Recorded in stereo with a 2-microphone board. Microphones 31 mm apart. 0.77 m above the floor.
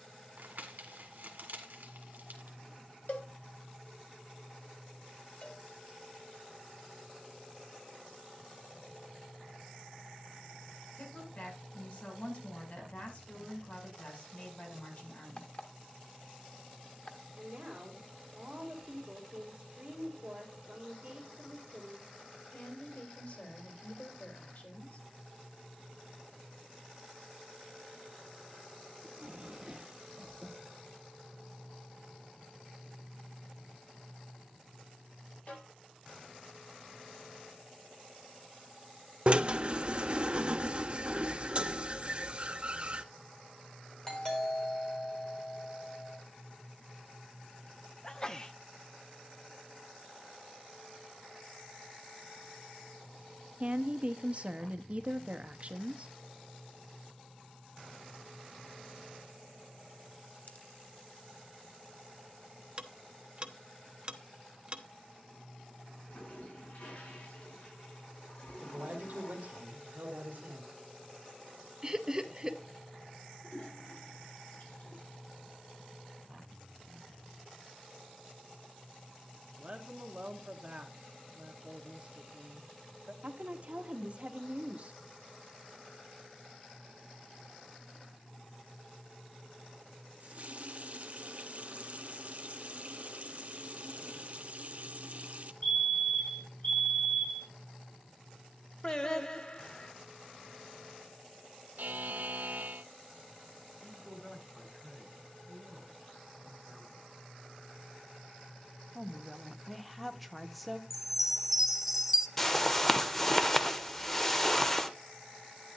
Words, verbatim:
Quick look back, and we saw once more that vast field and cloud of dust made by the marching army. And now all the people came streaming forth from the gates of the city. Can we be concerned in either of their actions? Can he be concerned in either of their actions? The Coadjutor Winston held out his hand. Let them alone for that, laughed old Mister King. But how can I tell him this heavy news? Please go back to my train. Alone. Unfounded. Oh, Morella, I have tried so...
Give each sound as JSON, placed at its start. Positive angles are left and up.
{"t": 0.4, "sound": "crumpling", "side_deg": -75, "distance_m": 1.8}
{"t": 3.1, "sound": "a cowbell", "side_deg": 65, "distance_m": 1.3}
{"t": 5.4, "sound": "a cowbell", "side_deg": 40, "distance_m": 1.1}
{"t": 11.0, "sound": "a woman speaking", "side_deg": 55, "distance_m": 6.0}
{"t": 15.4, "sound": "an alarm clock", "side_deg": 40, "distance_m": 1.1}
{"t": 17.4, "sound": "a woman speaking", "side_deg": -30, "distance_m": 3.5}
{"t": 22.5, "sound": "a woman speaking", "side_deg": 60, "distance_m": 2.5}
{"t": 29.0, "sound": "a drawer", "side_deg": -20, "distance_m": 3.0}
{"t": 35.5, "sound": "a snare drum", "side_deg": 60, "distance_m": 7.0}
{"t": 39.3, "sound": "a drill", "side_deg": -35, "distance_m": 0.5}
{"t": 44.1, "sound": "a doorbell", "side_deg": 25, "distance_m": 4.0}
{"t": 48.0, "sound": "a sneeze", "side_deg": 20, "distance_m": 0.6}
{"t": 53.6, "sound": "a woman speaking", "side_deg": -45, "distance_m": 0.8}
{"t": 60.5, "sound": "a pop", "side_deg": 55, "distance_m": 1.7}
{"t": 62.8, "sound": "ticking", "side_deg": -35, "distance_m": 0.8}
{"t": 66.0, "sound": "a toilet flushing", "side_deg": 75, "distance_m": 7.0}
{"t": 68.6, "sound": "a man speaking", "side_deg": -70, "distance_m": 2.5}
{"t": 71.8, "sound": "laughter", "side_deg": -25, "distance_m": 0.9}
{"t": 73.4, "sound": "a toilet flushing", "side_deg": 50, "distance_m": 4.5}
{"t": 79.6, "sound": "a woman speaking", "side_deg": -40, "distance_m": 1.1}
{"t": 83.2, "sound": "a woman speaking", "side_deg": -45, "distance_m": 1.1}
{"t": 90.2, "sound": "a running tap", "side_deg": -50, "distance_m": 0.7}
{"t": 95.6, "sound": "a fire alarm", "side_deg": 45, "distance_m": 5.0}
{"t": 98.8, "sound": "singing", "side_deg": 30, "distance_m": 0.9}
{"t": 101.8, "sound": "a buzzer", "side_deg": -65, "distance_m": 0.7}
{"t": 103.8, "sound": "a man speaking", "side_deg": 25, "distance_m": 7.5}
{"t": 109.0, "sound": "a woman speaking", "side_deg": 0, "distance_m": 0.9}
{"t": 110.9, "sound": "a chime", "side_deg": -5, "distance_m": 0.8}
{"t": 112.4, "sound": "a whoosh", "side_deg": 10, "distance_m": 0.8}